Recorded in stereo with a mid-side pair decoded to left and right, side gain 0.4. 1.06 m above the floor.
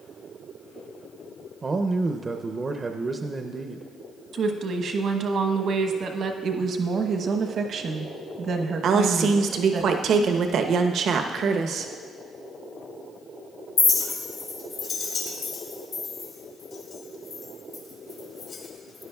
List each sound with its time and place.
1.6 s a man speaking: 35° right, 0.7 m
4.3 s a woman speaking: 65° right, 1.1 m
6.4 s a woman speaking: 60° right, 1.0 m
8.8 s a woman speaking: 70° right, 0.9 m
13.8 s a clink: 60° left, 1.8 m